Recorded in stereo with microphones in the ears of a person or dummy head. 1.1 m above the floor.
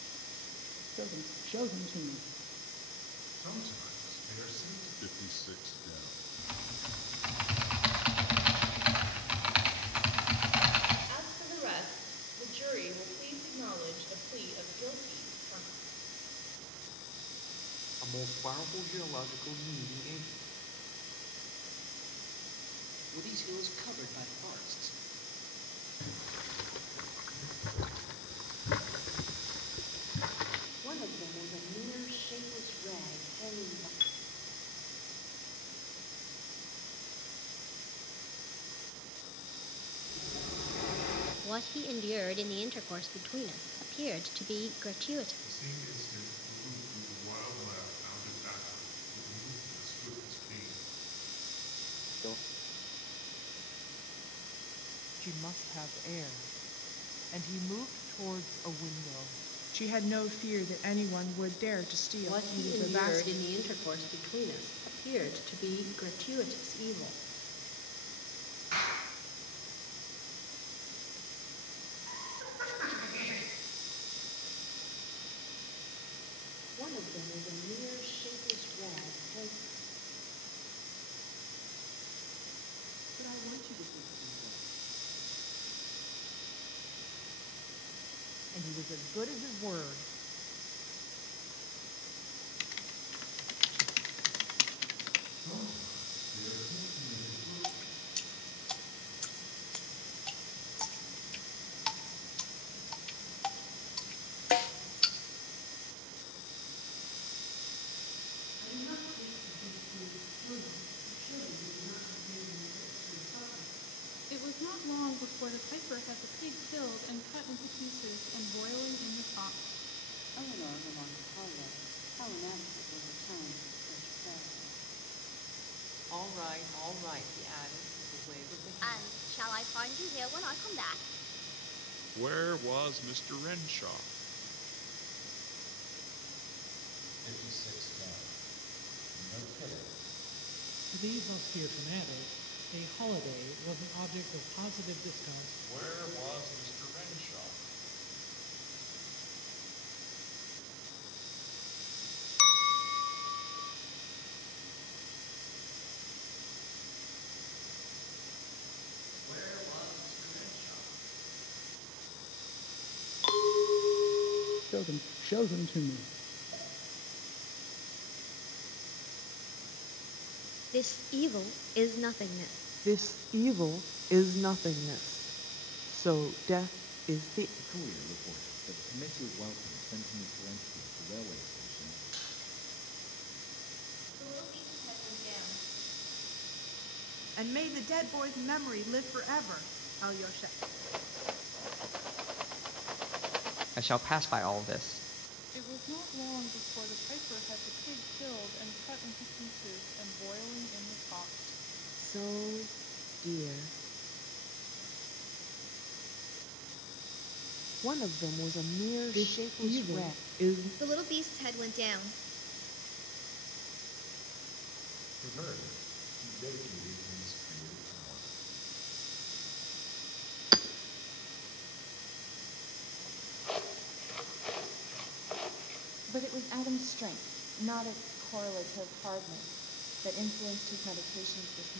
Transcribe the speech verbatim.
Doesn't show them to me. Sometimes they are set to fifty-six down. As for the rest, the jury will please acknowledge a plea of guilty from a most powerful geological moving agent. Were these hills covered by forests? One of them is a mere shapeless rag hanging by. What he endured in the intercourse between us appeared to be gratuitous. The same instant moved through the wild lad bounded backward with a movement as swift as cane. She must have air, and he moved towards a window. She had no fear that anyone would dare to steal what he endured basket. In the intercourse between us appeared to be gratuitous evil. One of them is a mere shapeless rag hanging. But I want you to think of me well. And he was as good as his word. I do not seek to disprove children. Children do not abandon their true father. It was not long before the piper had the pig killed and cut into pieces and boiling in the pot. Eleanor remarked Harlow. How inadequate was her tone for such clarity. All right, all right, he added with a wave of the hand. And shall I find you here when I come back? Where was Mister Renshaw? Fifty-six down. No kidding. For these austere fanatics, a holiday was an object of positive discounts. Where was Mister Renshaw? Where was Mister Renshaw? Show them, show them to me. This evil is nothingness. This evil is nothingness. So death is the... Courier reported that the Committee of Welcome sent him with Kerensky at the railway station. The looking peasant down. And may the dead boy's memory live forever, Alyosha. I shall pass by all this. It was not long before the piper had the pig killed and cut into pieces and boiling in the pot. So dear. One of them was a mere this shapeless rat. Is the little beast's head went down. For her, he dedicated his creative power. But it was Adam's strength, not its correlative hardness, that influenced his meditations this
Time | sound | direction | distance
1.0 | a man speaking | 30° right (ahead or behind) | 1.9 m
3.4 | a man speaking | 60° right (ahead or behind) | 7 m
5.0 | a man speaking | 85° left | 1.6 m
6.4 | typing on a keyboard | 10° right (ahead or behind) | 4 m
11.1 | a woman speaking | 40° right (ahead or behind) | 4.5 m
18.0 | a man speaking | 10° left (ahead or behind) | 3 m
23.1 | a man speaking | 45° right (ahead or behind) | 3 m
26.0 | boiling | 60° left (ahead or behind) | 1.2 m
30.8 | a woman speaking | 10° left (ahead or behind) | 4.5 m
34.0 | a chime | 55° left (ahead or behind) | 0.5 m
40.1 | breathing | 50° left (ahead or behind) | 2.5 m
41.4 | a woman speaking | 5° right (ahead or behind) | 0.7 m
45.4 | a man speaking | 55° right (ahead or behind) | 8 m
52.2 | a microwave | 25° left (ahead or behind) | 0.7 m
55.2 | a woman speaking | 10° left (ahead or behind) | 1.0 m
59.7 | a woman speaking | 50° left (ahead or behind) | 1.0 m
62.2 | a woman speaking | 55° left (ahead or behind) | 2.5 m
68.7 | a clap | 50° right (ahead or behind) | 8.5 m
72.1 | laughter | 85° right | 6 m
76.8 | a woman speaking | 5° left (ahead or behind) | 4.5 m
78.5 | a crack | 50° right (ahead or behind) | 1.6 m
83.2 | a woman speaking | 65° right (ahead or behind) | 2 m
88.5 | a woman speaking | centre (ahead or behind) | 1.0 m
92.6 | writing | 65° left (ahead or behind) | 1.2 m
95.4 | a man speaking | 55° right (ahead or behind) | 9 m
97.6 | dripping | centre (ahead or behind) | 1.4 m
104.5 | a snare drum | 30° left (ahead or behind) | 0.7 m
108.6 | a woman speaking | 70° right (ahead or behind) | 10 m
114.3 | a woman speaking | 80° left | 1.9 m
120.4 | a woman speaking | 25° left (ahead or behind) | 3.5 m
126.1 | a woman speaking | 10° right (ahead or behind) | 3 m
128.8 | a woman speaking | 10° left (ahead or behind) | 1.1 m
132.2 | a man speaking | 65° right (ahead or behind) | 0.6 m
137.2 | a man speaking | 25° right (ahead or behind) | 8 m
140.9 | a man speaking | 65° right (ahead or behind) | 1.2 m
145.7 | a man speaking | centre (ahead or behind) | 6 m
152.4 | a clink | 60° left (ahead or behind) | 1.2 m
159.2 | a man speaking | 80° right | 9.5 m
163.2 | a clink | 35° left (ahead or behind) | 0.7 m
164.7 | a man speaking | 25° left (ahead or behind) | 0.7 m
166.5 | a pop | 55° right (ahead or behind) | 6 m
170.7 | a woman speaking | 45° left (ahead or behind) | 0.8 m
172.8 | a woman speaking | 15° right (ahead or behind) | 0.6 m
177.6 | a man speaking | 10° left (ahead or behind) | 2 m
182.1 | breaking glass | 55° right (ahead or behind) | 9.5 m
184.2 | a woman speaking | 40° right (ahead or behind) | 6 m
187.4 | a woman speaking | 60° right (ahead or behind) | 1.3 m
190.6 | a rattle | 5° right (ahead or behind) | 0.6 m
193.8 | a man speaking | 5° right (ahead or behind) | 0.6 m
195.5 | a woman speaking | 15° left (ahead or behind) | 1.6 m
201.9 | a woman speaking | 10° right (ahead or behind) | 0.6 m
207.8 | a woman speaking | 15° left (ahead or behind) | 0.6 m
209.1 | a woman speaking | 35° right (ahead or behind) | 1.0 m
210.8 | a woman speaking | 40° right (ahead or behind) | 0.8 m
215.2 | a man speaking | centre (ahead or behind) | 4.5 m
220.5 | hammering | 25° right (ahead or behind) | 0.7 m
223.1 | a drawer | 5° left (ahead or behind) | 2.5 m
226.1 | a woman speaking | 20° right (ahead or behind) | 2 m